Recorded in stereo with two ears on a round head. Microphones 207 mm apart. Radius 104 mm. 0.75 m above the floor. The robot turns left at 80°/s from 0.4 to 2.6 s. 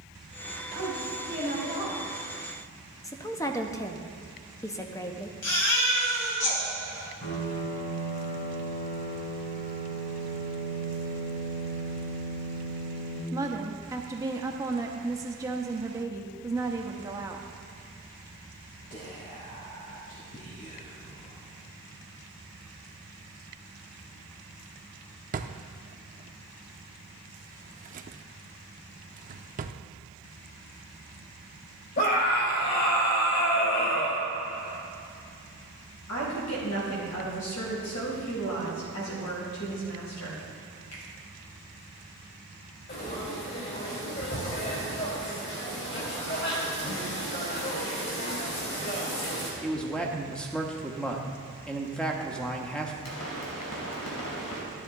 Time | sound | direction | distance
0.7 | a woman speaking | 80° right | 4 m
3.0 | a woman speaking | 15° left (ahead or behind) | 0.7 m
5.4 | a baby crying | 70° left (ahead or behind) | 3.5 m
7.2 | a piano | 55° left (ahead or behind) | 4.5 m
13.3 | a woman speaking | 15° right (ahead or behind) | 0.9 m
18.9 | whispering | 35° left (ahead or behind) | 1.7 m
25.3 | a drawer | 35° right (ahead or behind) | 0.5 m
32.0 | a scream | 45° left (ahead or behind) | 3 m
36.1 | a woman speaking | 75° left (ahead or behind) | 4.5 m
40.9 | a finger snap | 70° left (ahead or behind) | 3.5 m
42.9 | frying | 45° left (ahead or behind) | 3 m
49.6 | a man speaking | 5° left (ahead or behind) | 1.0 m
53.0 | a pop | 85° left | 3 m